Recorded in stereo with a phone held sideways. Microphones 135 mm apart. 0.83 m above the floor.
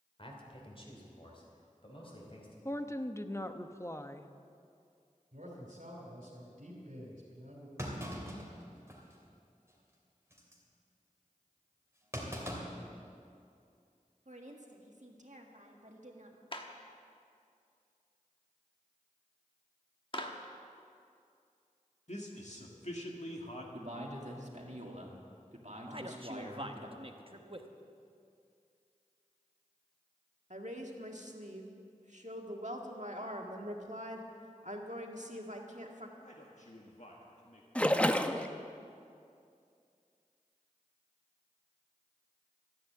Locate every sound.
0.2 s a man speaking: 40° left (ahead or behind), 2.5 m
2.6 s a woman speaking: 20° left (ahead or behind), 0.7 m
5.3 s a man speaking: 75° right (ahead or behind), 3 m
7.8 s a clunk: 20° right (ahead or behind), 2.5 m
14.2 s a woman speaking: 60° right (ahead or behind), 1.7 m
16.5 s a clap: 40° left (ahead or behind), 1.1 m
22.1 s a man speaking: 60° left (ahead or behind), 2 m
23.7 s a man speaking: 55° right (ahead or behind), 2 m
25.9 s a man speaking: 40° right (ahead or behind), 0.9 m
30.5 s a woman speaking: 60° right (ahead or behind), 1.6 m
36.2 s a man speaking: 60° left (ahead or behind), 1.4 m
37.8 s a splash: 10° left (ahead or behind), 0.6 m